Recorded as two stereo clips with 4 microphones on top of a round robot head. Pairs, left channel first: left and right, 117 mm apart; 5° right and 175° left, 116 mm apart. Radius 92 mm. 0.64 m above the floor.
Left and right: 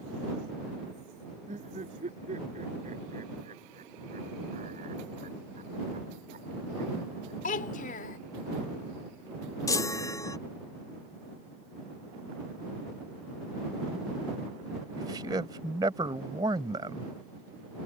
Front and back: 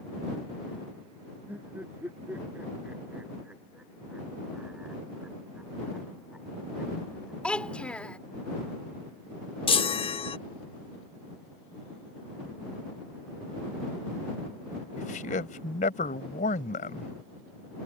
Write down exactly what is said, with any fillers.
Enter. If you have never worn them,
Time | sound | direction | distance
1.5 | laughter | 105° right | ?
7.4 | a child speaking | 75° left | ?
9.7 | a chime | 25° left | ?
15.0 | a man speaking | 25° right | ?